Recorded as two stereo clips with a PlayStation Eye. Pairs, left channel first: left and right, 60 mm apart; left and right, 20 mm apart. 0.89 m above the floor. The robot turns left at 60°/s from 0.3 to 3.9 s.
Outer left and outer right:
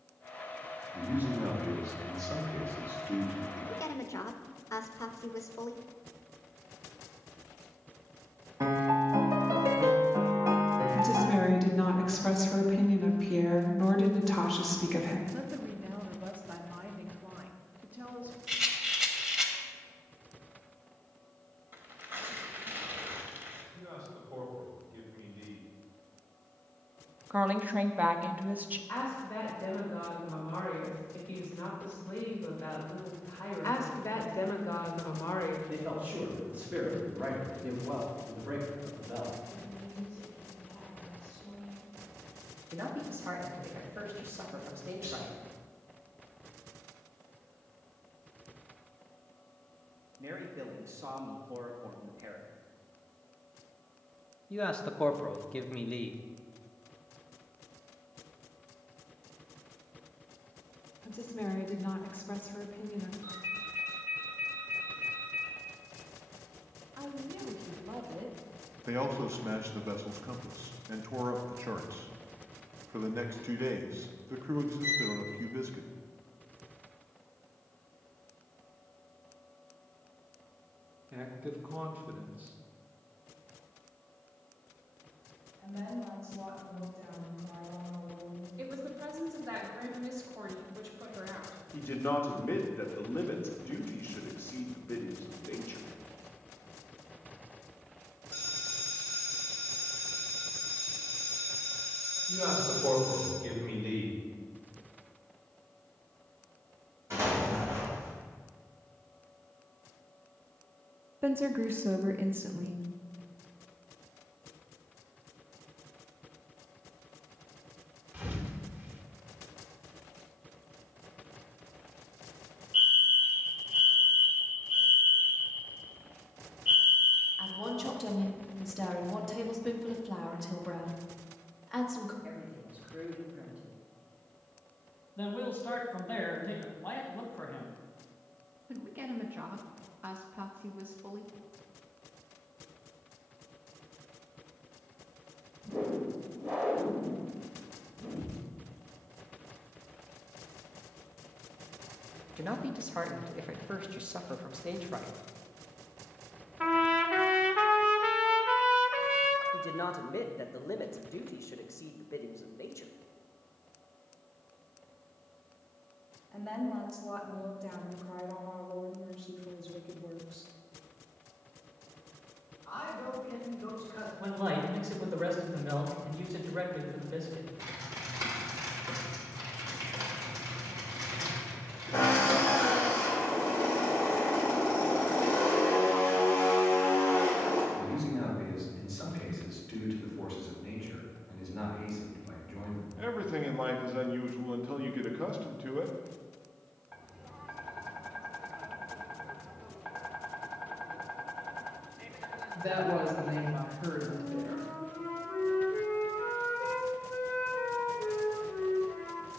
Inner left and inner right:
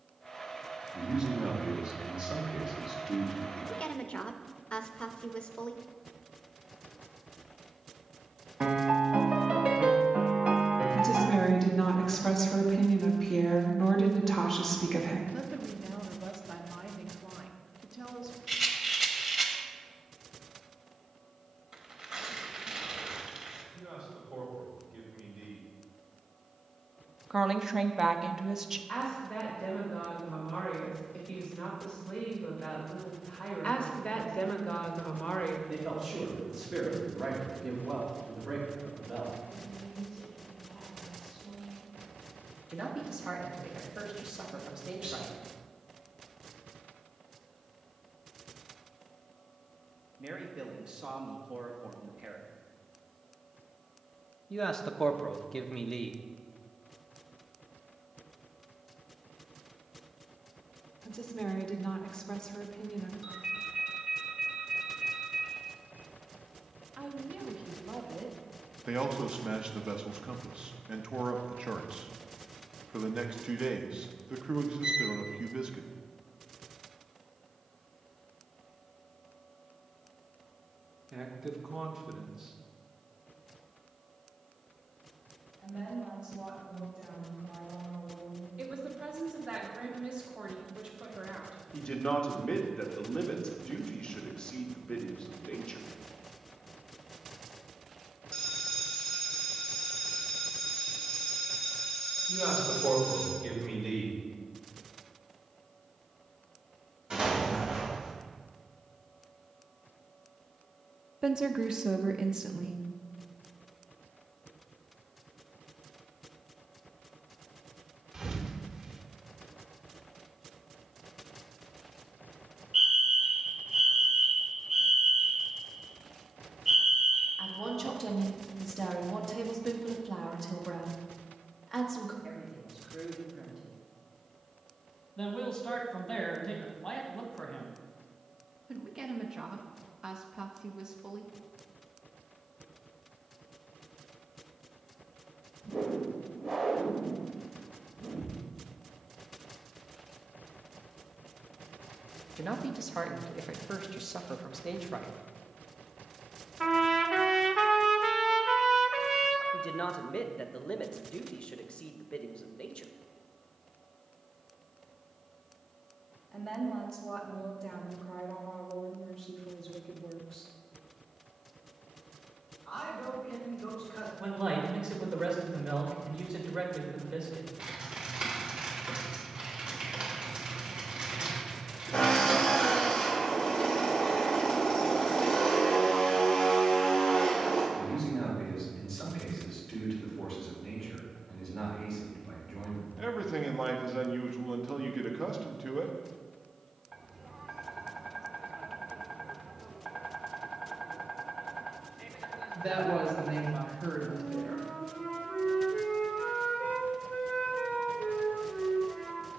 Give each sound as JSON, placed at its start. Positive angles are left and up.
{"t": 0.9, "sound": "a man speaking", "azimuth_deg": -20, "distance_m": 1.6}
{"t": 3.6, "sound": "a woman speaking", "side_deg": 50, "distance_m": 0.6}
{"t": 8.6, "sound": "a piano", "side_deg": -70, "distance_m": 0.7}
{"t": 10.9, "sound": "a woman speaking", "side_deg": 5, "distance_m": 1.2}
{"t": 15.3, "sound": "a woman speaking", "side_deg": -30, "distance_m": 0.7}
{"t": 18.5, "sound": "a rattle", "side_deg": -5, "distance_m": 0.9}
{"t": 21.7, "sound": "tearing paper", "side_deg": -35, "distance_m": 0.9}
{"t": 23.7, "sound": "a man speaking", "side_deg": -80, "distance_m": 2.5}
{"t": 27.3, "sound": "a woman speaking", "side_deg": -30, "distance_m": 0.5}
{"t": 28.9, "sound": "a woman speaking", "side_deg": 35, "distance_m": 3.0}
{"t": 33.6, "sound": "a woman speaking", "side_deg": 55, "distance_m": 0.8}
{"t": 35.7, "sound": "a man speaking", "side_deg": -25, "distance_m": 1.7}
{"t": 39.5, "sound": "a woman speaking", "side_deg": 15, "distance_m": 3.0}
{"t": 42.7, "sound": "a man speaking", "side_deg": -45, "distance_m": 1.5}
{"t": 45.0, "sound": "a clunk", "side_deg": -65, "distance_m": 2.0}
{"t": 50.2, "sound": "a man speaking", "side_deg": -55, "distance_m": 1.1}
{"t": 54.5, "sound": "a man speaking", "side_deg": 15, "distance_m": 0.6}
{"t": 61.0, "sound": "a woman speaking", "side_deg": 30, "distance_m": 0.8}
{"t": 63.2, "sound": "a ringtone", "side_deg": -55, "distance_m": 2.5}
{"t": 67.0, "sound": "a woman speaking", "side_deg": -75, "distance_m": 0.9}
{"t": 68.9, "sound": "a man speaking", "side_deg": -50, "distance_m": 0.7}
{"t": 74.8, "sound": "a violin", "side_deg": -70, "distance_m": 1.8}
{"t": 81.1, "sound": "a man speaking", "side_deg": -30, "distance_m": 1.0}
{"t": 85.6, "sound": "a woman speaking", "side_deg": -55, "distance_m": 3.5}
{"t": 88.6, "sound": "a woman speaking", "side_deg": -65, "distance_m": 1.5}
{"t": 91.7, "sound": "a man speaking", "side_deg": 40, "distance_m": 1.0}
{"t": 98.3, "sound": "a bell", "side_deg": 25, "distance_m": 2.5}
{"t": 102.3, "sound": "a man speaking", "side_deg": -30, "distance_m": 3.5}
{"t": 107.1, "sound": "an explosion", "side_deg": -50, "distance_m": 3.0}
{"t": 111.2, "sound": "a woman speaking", "side_deg": -40, "distance_m": 0.5}
{"t": 118.1, "sound": "a thud", "side_deg": -30, "distance_m": 0.7}
{"t": 122.7, "sound": "a fire alarm", "side_deg": -30, "distance_m": 1.6}
{"t": 127.4, "sound": "a woman speaking", "side_deg": 0, "distance_m": 1.2}
{"t": 132.2, "sound": "a man speaking", "side_deg": -20, "distance_m": 1.7}
{"t": 135.2, "sound": "a man speaking", "side_deg": 30, "distance_m": 1.1}
{"t": 138.7, "sound": "a woman speaking", "side_deg": -30, "distance_m": 0.6}
{"t": 145.6, "sound": "a whoosh", "side_deg": -20, "distance_m": 1.4}
{"t": 152.4, "sound": "a man speaking", "side_deg": -20, "distance_m": 0.7}
{"t": 156.6, "sound": "a trumpet", "side_deg": -15, "distance_m": 0.7}
{"t": 159.5, "sound": "a man speaking", "side_deg": 55, "distance_m": 0.6}
{"t": 166.3, "sound": "a woman speaking", "side_deg": 15, "distance_m": 1.4}
{"t": 172.7, "sound": "a man speaking", "side_deg": 35, "distance_m": 3.0}
{"t": 174.2, "sound": "a man speaking", "side_deg": -60, "distance_m": 2.0}
{"t": 177.6, "sound": "typing on a keyboard", "side_deg": -70, "distance_m": 2.0}
{"t": 181.9, "sound": "a drill", "side_deg": 40, "distance_m": 3.5}
{"t": 187.7, "sound": "a man speaking", "side_deg": 5, "distance_m": 3.0}
{"t": 193.0, "sound": "a man speaking", "side_deg": -20, "distance_m": 1.0}
{"t": 196.9, "sound": "tapping", "side_deg": -15, "distance_m": 0.6}
{"t": 202.5, "sound": "a woman speaking", "side_deg": -70, "distance_m": 1.6}
{"t": 204.1, "sound": "a flute", "side_deg": 35, "distance_m": 2.5}